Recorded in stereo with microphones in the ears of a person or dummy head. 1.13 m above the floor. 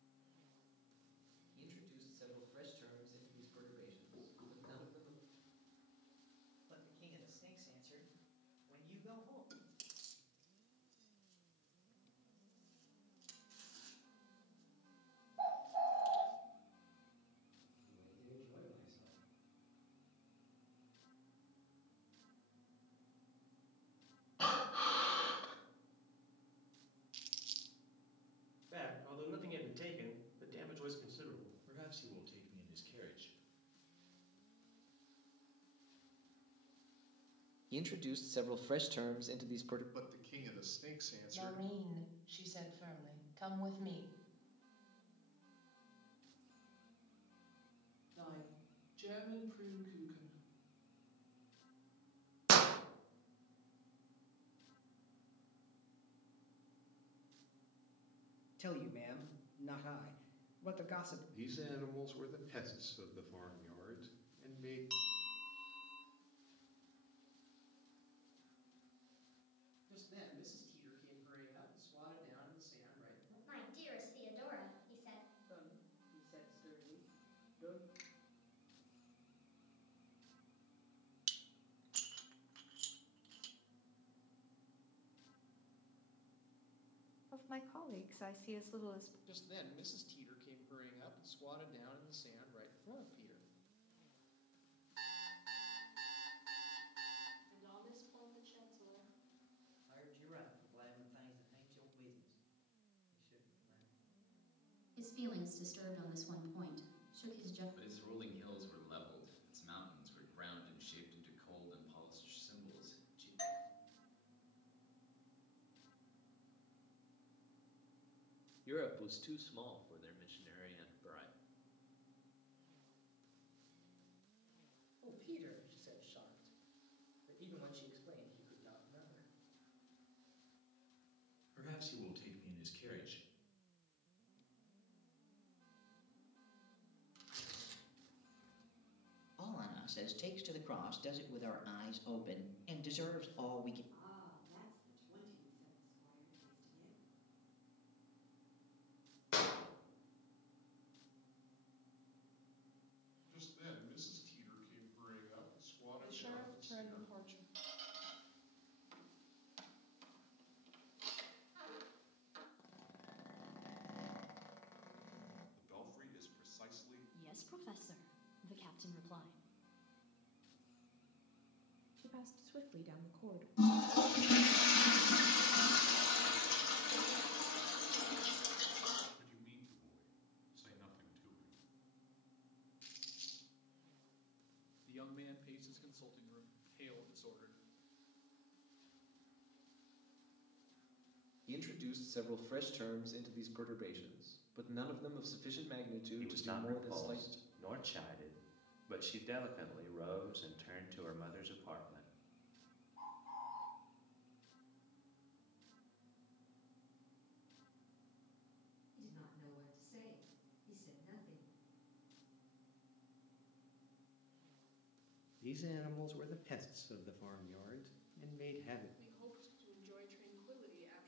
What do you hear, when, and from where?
1.6 s a man speaking: 65° right (ahead or behind), 2.5 m
4.1 s knocking: 60° left (ahead or behind), 5 m
6.7 s a man speaking: 35° right (ahead or behind), 5 m
9.5 s chewing: 85° right, 1.7 m
15.4 s a bird: 25° right (ahead or behind), 1.7 m
17.7 s a man speaking: 30° left (ahead or behind), 4 m
24.4 s breathing: 10° left (ahead or behind), 2.0 m
27.1 s crumpling: 30° right (ahead or behind), 0.5 m
28.7 s a man speaking: 20° right (ahead or behind), 2.5 m
31.7 s a man speaking: 25° right (ahead or behind), 1.5 m
37.7 s a man speaking: 20° right (ahead or behind), 0.5 m
39.9 s a man speaking: 70° right (ahead or behind), 1.4 m
41.3 s a woman speaking: 15° right (ahead or behind), 2.5 m
48.1 s a woman speaking: 70° right (ahead or behind), 3 m
52.5 s an explosion: 85° right, 0.5 m
58.6 s a man speaking: 40° left (ahead or behind), 1.0 m
61.3 s a man speaking: 5° left (ahead or behind), 1.4 m
64.9 s a bell: centre (ahead or behind), 1.3 m
69.9 s a man speaking: 50° right (ahead or behind), 4 m
73.5 s a woman speaking: 55° left (ahead or behind), 3.5 m
75.5 s a woman speaking: centre (ahead or behind), 1.5 m
78.0 s a finger snap: 75° left (ahead or behind), 1.7 m
81.3 s dishes clattering: 75° right (ahead or behind), 0.5 m
87.3 s a woman speaking: 10° left (ahead or behind), 0.5 m
89.3 s a man speaking: 30° left (ahead or behind), 0.9 m
95.0 s an alarm clock: 65° right (ahead or behind), 1.1 m
97.5 s a woman speaking: 70° right (ahead or behind), 1.5 m
99.9 s a man speaking: 50° right (ahead or behind), 3 m
105.0 s a woman speaking: 85° right, 3 m
107.8 s a man speaking: 75° left (ahead or behind), 3 m
113.4 s a doorbell: 20° left (ahead or behind), 1.7 m
118.7 s a man speaking: 15° left (ahead or behind), 0.5 m
125.0 s a man speaking: 55° right (ahead or behind), 2.5 m
131.6 s a man speaking: 75° left (ahead or behind), 2.5 m
137.2 s tearing paper: 70° right (ahead or behind), 1.5 m
139.4 s a man speaking: 45° left (ahead or behind), 1.2 m
143.9 s a woman speaking: 65° right (ahead or behind), 2 m
149.3 s an explosion: 60° left (ahead or behind), 1.4 m
153.3 s a man speaking: 60° left (ahead or behind), 4 m
156.0 s a woman speaking: 35° right (ahead or behind), 1.3 m
157.6 s a squeak: 40° right (ahead or behind), 0.7 m
162.6 s a zipper: 15° left (ahead or behind), 0.6 m
165.6 s a man speaking: 60° left (ahead or behind), 1.7 m
167.1 s a woman speaking: 5° left (ahead or behind), 0.9 m
172.0 s a woman speaking: 60° right (ahead or behind), 0.5 m
173.6 s a toilet flushing: 70° left (ahead or behind), 1.2 m
179.2 s a man speaking: 5° right (ahead or behind), 2.5 m
182.8 s crumpling: 10° left (ahead or behind), 1.1 m
184.9 s a man speaking: 55° left (ahead or behind), 1.0 m
191.5 s a man speaking: 15° right (ahead or behind), 1.3 m
196.2 s a man speaking: 15° right (ahead or behind), 1.3 m
203.0 s a bird: 45° left (ahead or behind), 3.5 m
208.9 s a woman speaking: 70° left (ahead or behind), 4.5 m
215.4 s a man speaking: 45° left (ahead or behind), 0.5 m
219.0 s a woman speaking: 55° right (ahead or behind), 1.9 m